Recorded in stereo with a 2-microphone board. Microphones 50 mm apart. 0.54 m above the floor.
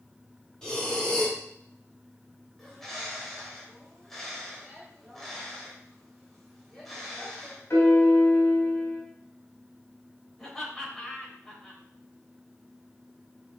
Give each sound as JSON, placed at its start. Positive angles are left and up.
{"t": 0.6, "sound": "breathing", "side_deg": 15, "distance_m": 3.5}
{"t": 2.6, "sound": "a bird", "side_deg": 5, "distance_m": 2.0}
{"t": 7.7, "sound": "a piano", "side_deg": 55, "distance_m": 2.5}
{"t": 10.4, "sound": "laughter", "side_deg": 5, "distance_m": 2.5}